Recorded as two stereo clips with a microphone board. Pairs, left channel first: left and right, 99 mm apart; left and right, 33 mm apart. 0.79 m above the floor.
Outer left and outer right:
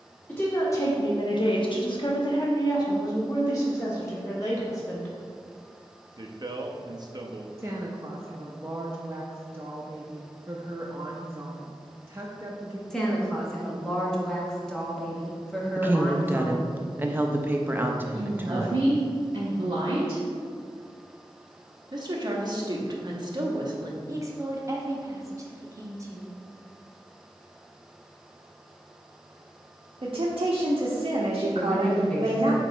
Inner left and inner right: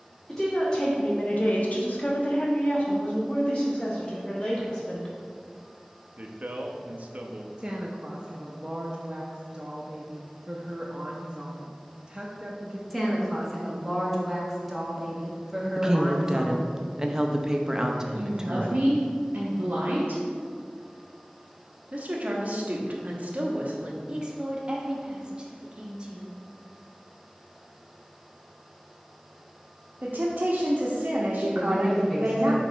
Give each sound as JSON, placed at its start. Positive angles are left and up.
{"t": 0.3, "sound": "a woman speaking", "side_deg": 20, "distance_m": 1.2}
{"t": 6.2, "sound": "a man speaking", "side_deg": -40, "distance_m": 0.7}
{"t": 7.6, "sound": "a woman speaking", "side_deg": -25, "distance_m": 0.6}
{"t": 12.9, "sound": "a woman speaking", "side_deg": 5, "distance_m": 1.2}
{"t": 15.8, "sound": "a woman speaking", "side_deg": -20, "distance_m": 0.5}
{"t": 18.1, "sound": "a woman speaking", "side_deg": -45, "distance_m": 1.5}
{"t": 21.9, "sound": "a woman speaking", "side_deg": -45, "distance_m": 1.1}
{"t": 24.1, "sound": "a woman speaking", "side_deg": -30, "distance_m": 1.1}
{"t": 30.0, "sound": "a woman speaking", "side_deg": -55, "distance_m": 0.8}
{"t": 31.5, "sound": "a woman speaking", "side_deg": 10, "distance_m": 1.4}